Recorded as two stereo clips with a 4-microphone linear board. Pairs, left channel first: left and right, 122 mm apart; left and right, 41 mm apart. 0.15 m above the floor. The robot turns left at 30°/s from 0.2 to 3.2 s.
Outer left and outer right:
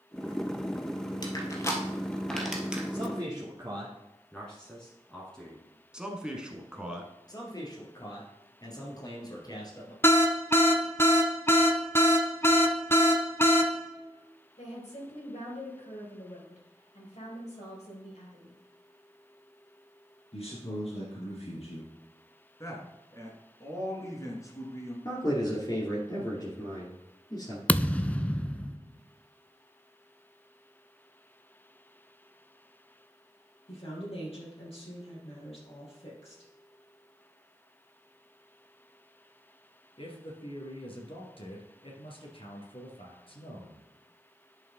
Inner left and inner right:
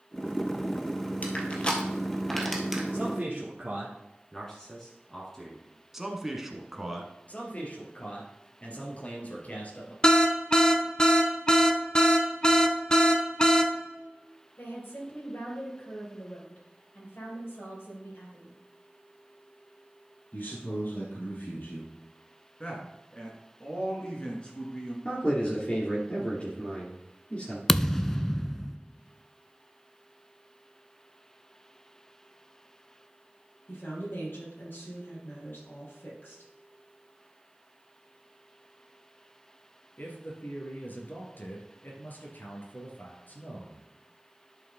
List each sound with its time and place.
1.2 s crushing: 35° left (ahead or behind), 1.5 m; by 2.8 s 10° right (ahead or behind), 1.5 m
2.9 s a man speaking: 35° right (ahead or behind), 1.7 m; by 4.0 s 30° right (ahead or behind), 1.7 m
4.3 s a man speaking: 5° left (ahead or behind), 1.5 m
5.9 s a man speaking: 5° right (ahead or behind), 1.1 m
7.3 s a man speaking: 35° left (ahead or behind), 2 m
10.0 s an alarm: 20° left (ahead or behind), 0.8 m
14.6 s a woman speaking: 65° left (ahead or behind), 4 m
20.3 s a man speaking: 55° left (ahead or behind), 2.5 m
22.6 s a man speaking: 25° left (ahead or behind), 2 m
25.1 s a man speaking: 30° left (ahead or behind), 2 m
27.7 s a thud: 10° left (ahead or behind), 0.6 m
33.7 s a woman speaking: 55° left (ahead or behind), 4 m
40.0 s a man speaking: 50° left (ahead or behind), 2.0 m